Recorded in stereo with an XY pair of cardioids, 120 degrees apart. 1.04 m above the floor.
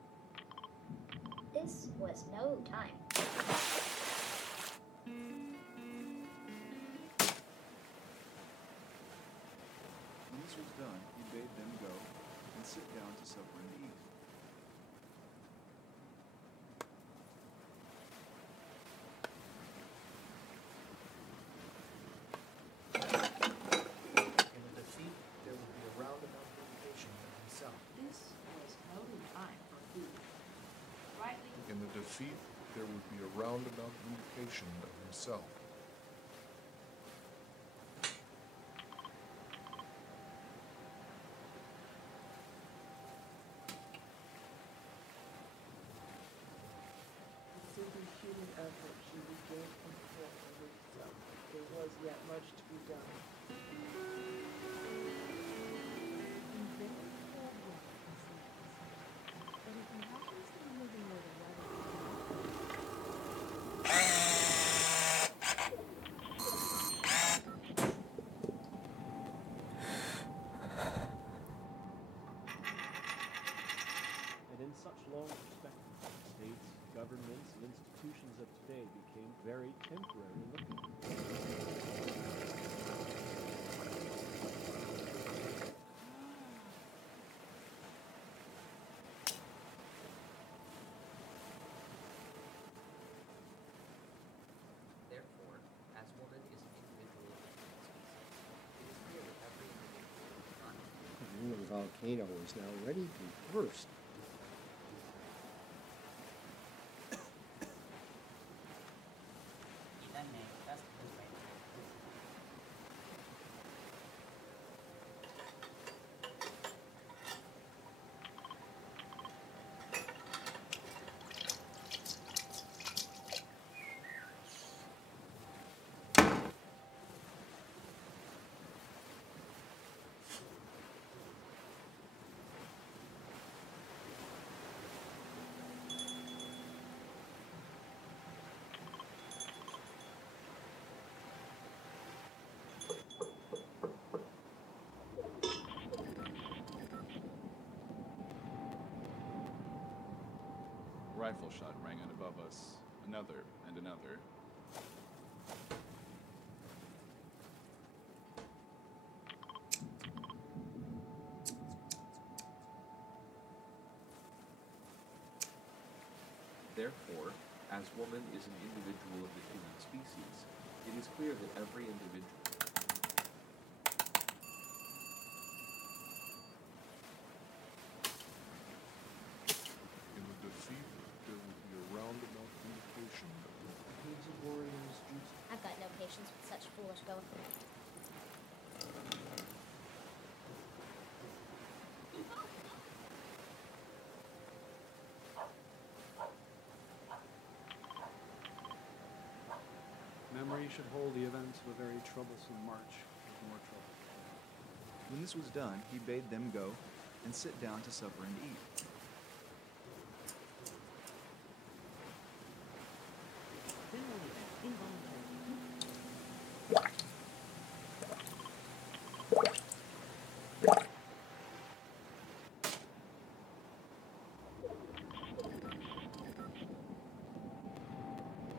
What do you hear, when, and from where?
1.5 s a woman speaking: 70° right, 4.5 m
3.1 s a splash: 20° right, 0.5 m
5.1 s a piano: 20° right, 1.1 m
7.2 s a gunshot: 55° left, 0.7 m
10.3 s a man speaking: 35° right, 1.5 m
16.8 s chopping: straight ahead, 0.5 m
22.9 s dishes clattering: 20° right, 0.6 m
24.5 s a man speaking: 45° right, 3 m
28.0 s a woman speaking: 40° right, 3.5 m
31.7 s a man speaking: 10° left, 1.3 m
38.0 s dripping: 60° right, 1.1 m
43.7 s crushing: 65° right, 3.5 m
47.5 s a woman speaking: 70° right, 3 m
53.5 s a piano: 55° right, 3.5 m
56.5 s a woman speaking: 65° left, 0.7 m
61.6 s a zipper: 30° right, 1.8 m
63.8 s a camera shutter: 55° left, 0.7 m
66.4 s a doorbell: 35° right, 2 m
67.8 s breathing: 5° right, 0.6 m
72.3 s a dropped coin: 50° right, 2 m
74.5 s a man speaking: 35° right, 0.6 m
81.0 s boiling: 50° right, 5 m
85.8 s a blender: 20° left, 1.2 m
89.3 s breaking glass: 55° left, 0.7 m
95.0 s a man speaking: 50° right, 3.5 m
101.2 s a man speaking: 5° right, 0.9 m
107.1 s a cough: 35° right, 1.5 m
110.0 s a man speaking: 50° right, 4.5 m
115.2 s dishes clattering: 45° right, 2.5 m
120.7 s a splash: 35° left, 1.2 m
123.5 s a bird: 50° right, 3 m
126.1 s a door slam: 10° left, 0.8 m
130.2 s a whoosh: 70° right, 4 m
135.9 s a bell: 55° right, 5 m
142.9 s knocking: 5° right, 1.3 m
145.4 s a cowbell: 40° right, 2.5 m
151.1 s a man speaking: 10° right, 0.8 m
155.7 s a thud: 60° right, 1.9 m
159.7 s scissors: 65° right, 0.7 m
166.7 s a man speaking: 30° right, 1.2 m
172.4 s typing on a keyboard: 65° right, 0.9 m
174.4 s a phone ringing: 65° right, 3 m
178.0 s a pop: 10° left, 0.7 m
180.2 s a man speaking: 45° left, 0.6 m
183.9 s a woman speaking: 55° right, 1.9 m
185.5 s a woman speaking: 40° left, 1.3 m
187.3 s dripping: 50° left, 1.4 m
192.1 s a giggle: 40° right, 2 m
195.3 s a dog barking: 70° right, 3 m
200.3 s a man speaking: 70° left, 0.7 m
205.1 s a man speaking: 20° right, 0.6 m
208.8 s scissors: 60° right, 1.8 m
213.9 s a man speaking: 60° left, 0.8 m
215.8 s a pop: 70° left, 0.5 m
222.6 s a gunshot: 60° right, 2.0 m